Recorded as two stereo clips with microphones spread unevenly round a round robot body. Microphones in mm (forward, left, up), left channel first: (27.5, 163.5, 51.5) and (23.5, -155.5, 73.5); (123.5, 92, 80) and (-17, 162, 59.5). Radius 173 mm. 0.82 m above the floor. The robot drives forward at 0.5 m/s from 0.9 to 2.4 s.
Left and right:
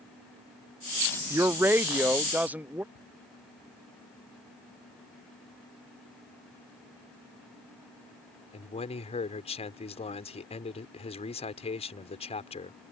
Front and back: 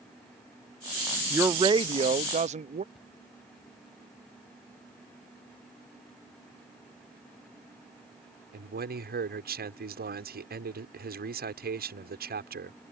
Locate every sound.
1.3 s a man speaking: 170° right; by 2.8 s straight behind
2.9 s a cupboard door: 65° left
8.5 s a man speaking: 160° left